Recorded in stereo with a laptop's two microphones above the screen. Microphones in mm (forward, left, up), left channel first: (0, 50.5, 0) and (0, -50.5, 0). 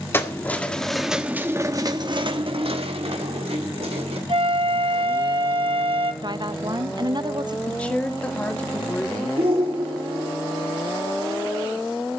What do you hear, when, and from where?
0.1 s keys jangling: 25° left (ahead or behind), 1.7 m; by 4.2 s 90° right, 3 m
4.3 s a flute: 60° right (ahead or behind), 1.6 m
6.2 s a woman speaking: 45° right (ahead or behind), 0.6 m
7.7 s a woman speaking: 15° left (ahead or behind), 2 m
9.4 s a shout: 60° right (ahead or behind), 3.5 m